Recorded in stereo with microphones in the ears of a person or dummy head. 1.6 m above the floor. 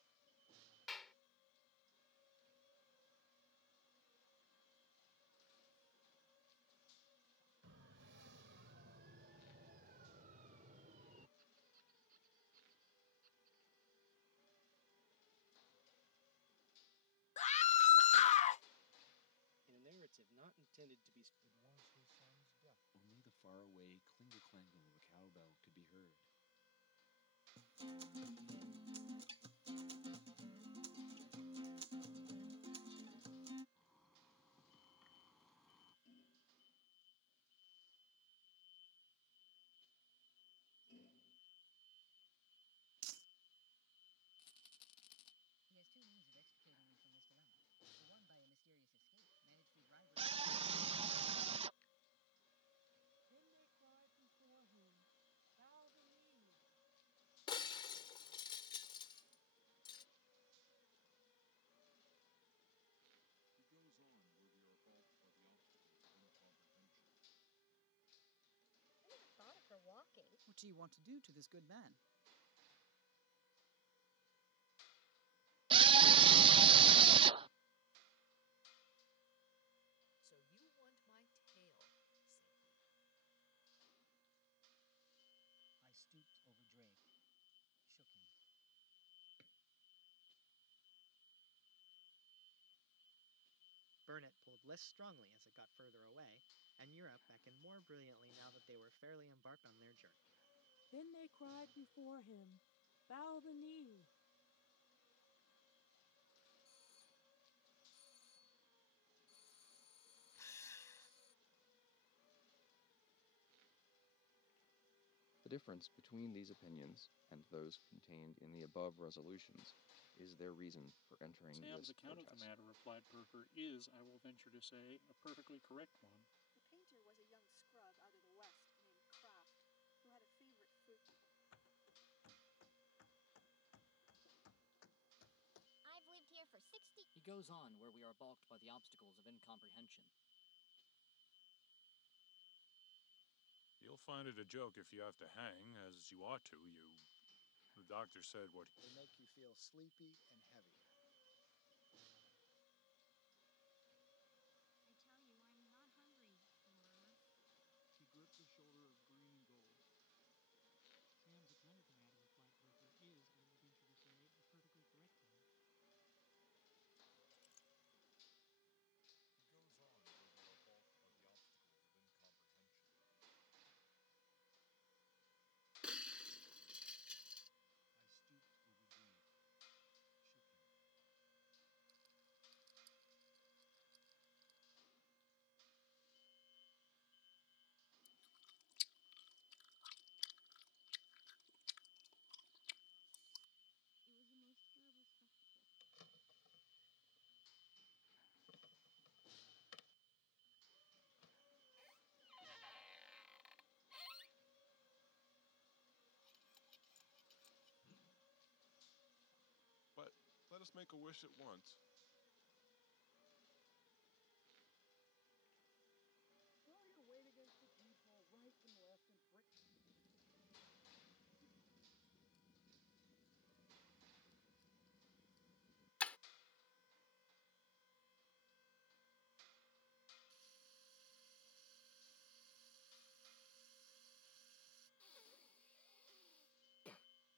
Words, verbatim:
Not intended to be... It was his son's death. Only the faraway clingle-clangle of a cowbell could be heard. He has two means of extricating you from this dilemma. The one by a mysterious escape, managed through bribery. Then they cried before him, bow the knee. He goes on with your fault for the obstacle of incomprehension. I never thought of her walking. What do you want to do to this good man? So you want my tail, said he. I stooped over Drake, shook him. Burnett pulled less strongly as it got further away, and Europe beckoned more brilliantly now that they were fairly embarked on their journey. Then they cried before him, bow the knee. The difference between these opinions and those contained in the above resolutions is their reason for entering Sam's this account protest. Of the matter, replied Perker, is, I will venture to say, a perfectly correct one. The painter was a young scrub out of the West named Kraft, who had a favorite fruit. I've lived here for sixty... He goes on where we are balked by the obstacles of incomprehension. You'll find it a joke if you have to hang, as you ought to. You... The doctor said what... They make you feel sleepy and heavy. I tell you, I'm not hungry, Laura. She gripped the shoulder of green gold. Sam's account of the matter, replied Perker, is, I will venture to say, a perfectly correct one. He goes on with the fault for the obstacles of incomprehension. It was the most terrible spectacle. But let us make a wish at once. Throw your weight against the people, right and left, and frick.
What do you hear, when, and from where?
0.9 s a clap: 5° left (ahead or behind)
7.6 s a siren: 60° right (ahead or behind); by 11.3 s 40° right (ahead or behind)
11.4 s a squeak: 45° right (ahead or behind)
17.4 s a scream: 35° left (ahead or behind)
19.7 s a man speaking: 45° right (ahead or behind)
21.4 s a man speaking: 35° right (ahead or behind)
22.9 s a man speaking: 40° left (ahead or behind)
27.6 s a guitar: 30° right (ahead or behind)
33.8 s a zipper: 5° right (ahead or behind)
36.0 s hammering: 45° left (ahead or behind)
43.0 s crumpling: 85° right
44.4 s a rattle: 30° left (ahead or behind)
45.7 s a man speaking: 70° right (ahead or behind)
50.2 s a scream: 35° right (ahead or behind)
51.8 s a finger snap: 10° left (ahead or behind)
53.3 s a woman speaking: 65° right (ahead or behind)
57.5 s breaking glass: 25° left (ahead or behind)
63.6 s a man speaking: 65° right (ahead or behind)
69.0 s a woman speaking: 20° left (ahead or behind)
70.5 s a man speaking: 70° right (ahead or behind)
75.7 s a scream: 30° right (ahead or behind)
80.2 s a woman speaking: 50° left (ahead or behind)
85.8 s a man speaking: 15° right (ahead or behind)
89.4 s a drawer: 65° right (ahead or behind)
94.1 s a man speaking: 70° right (ahead or behind)
100.9 s a woman speaking: 80° left
106.7 s a doorbell: 30° left (ahead or behind)
110.3 s a drill: 15° left (ahead or behind)
115.5 s a man speaking: 25° left (ahead or behind)
121.5 s a man speaking: 30° left (ahead or behind)
126.5 s a woman speaking: 15° left (ahead or behind)
131.1 s running footsteps: 80° left; by 135.7 s 65° left (ahead or behind)
135.8 s a woman speaking: 35° right (ahead or behind)
137.2 s a man speaking: 30° left (ahead or behind)
143.8 s a man speaking: 70° left (ahead or behind)
148.8 s a man speaking: 75° left (ahead or behind)
154.8 s a woman speaking: centre (ahead or behind)
158.0 s a man speaking: 35° left (ahead or behind)
161.2 s a man speaking: 10° left (ahead or behind)
167.3 s a clink: 30° left (ahead or behind)
169.4 s a man speaking: 60° left (ahead or behind)
175.8 s breaking glass: centre (ahead or behind)
177.9 s a man speaking: 40° right (ahead or behind)
181.9 s a rattle: 85° right
188.1 s chewing: 65° left (ahead or behind)
194.1 s a woman speaking: 45° right (ahead or behind)
195.8 s a drawer: 75° left (ahead or behind)
201.8 s a squeak: 5° right (ahead or behind)
206.2 s cutlery clinking: 5° left (ahead or behind)
207.8 s a whoosh: 60° left (ahead or behind)
210.0 s a man speaking: 80° left
216.7 s a woman speaking: 20° left (ahead or behind)
219.5 s a crack: 30° left (ahead or behind)
226.0 s breaking glass: 5° left (ahead or behind)
230.3 s frying: 75° right (ahead or behind)
235.0 s breathing: 5° left (ahead or behind)